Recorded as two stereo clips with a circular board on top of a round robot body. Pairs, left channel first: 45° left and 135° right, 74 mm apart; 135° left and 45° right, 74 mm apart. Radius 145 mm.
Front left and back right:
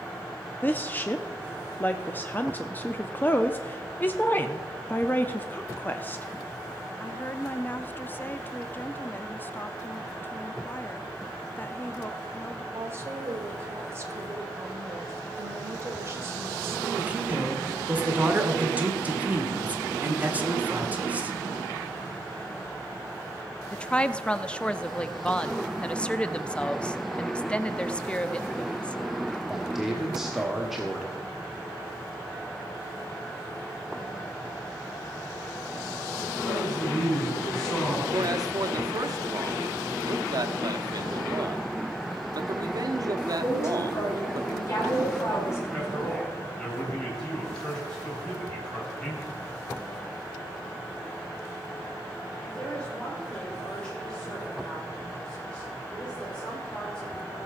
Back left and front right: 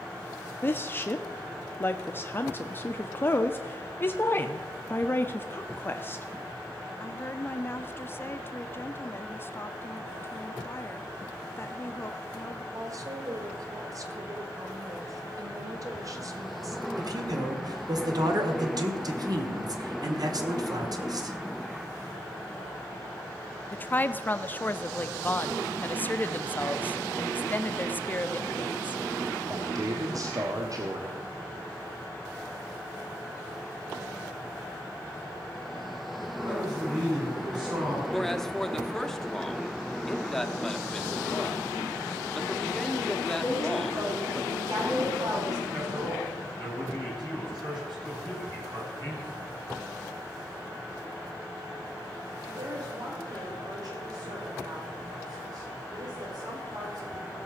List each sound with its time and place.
0.6 s a woman speaking: 95° left, 0.8 m
7.0 s a woman speaking: 95° left, 0.9 m
12.7 s a woman speaking: 80° right, 1.8 m
17.0 s a man speaking: 65° right, 1.8 m
23.7 s a woman speaking: 105° left, 0.8 m
29.5 s a man speaking: 50° right, 1.4 m
36.4 s a man speaking: 40° right, 7.5 m
38.1 s a man speaking: 145° right, 1.2 m
43.4 s a woman speaking: 5° right, 5 m
45.7 s a man speaking: 40° right, 7.5 m
52.4 s a woman speaking: 30° right, 3 m